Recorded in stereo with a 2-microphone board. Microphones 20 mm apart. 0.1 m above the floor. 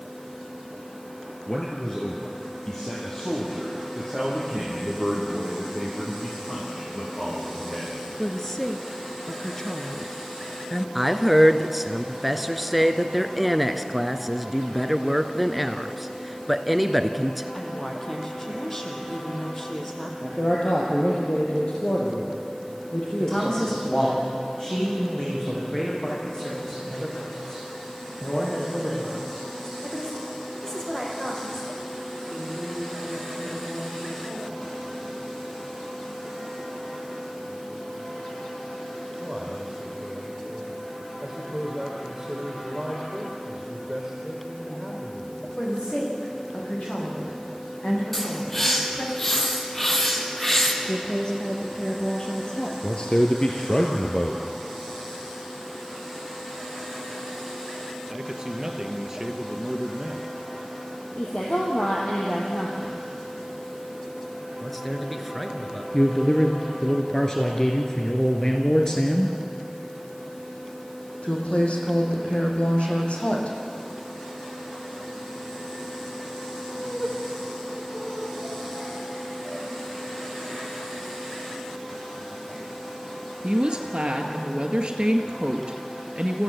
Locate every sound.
1.5 s a man speaking: 20° left (ahead or behind), 2.5 m; by 8.0 s 35° left (ahead or behind), 8 m
8.2 s a woman speaking: 20° left (ahead or behind), 1.5 m
10.9 s a woman speaking: 5° right (ahead or behind), 1.2 m
17.5 s a woman speaking: 20° left (ahead or behind), 3.5 m
20.2 s a man speaking: 65° left (ahead or behind), 3.5 m
23.2 s a man speaking: 30° left (ahead or behind), 8 m
29.8 s a woman speaking: 25° left (ahead or behind), 7.5 m
32.3 s a woman speaking: 10° left (ahead or behind), 8 m
39.2 s a man speaking: 20° right (ahead or behind), 3 m
45.6 s a woman speaking: 65° left (ahead or behind), 8 m
48.1 s a bird: 15° left (ahead or behind), 2.5 m
50.8 s a woman speaking: 40° left (ahead or behind), 2.5 m
52.8 s a man speaking: 50° left (ahead or behind), 1.8 m
58.1 s a man speaking: 30° right (ahead or behind), 1.7 m
61.1 s a woman speaking: 65° left (ahead or behind), 3 m
64.6 s a man speaking: 5° left (ahead or behind), 1.7 m
65.9 s a man speaking: 30° left (ahead or behind), 1.7 m
71.2 s a woman speaking: 70° left (ahead or behind), 4.5 m
76.7 s laughter: 25° left (ahead or behind), 6 m
83.4 s a woman speaking: 45° right (ahead or behind), 1.7 m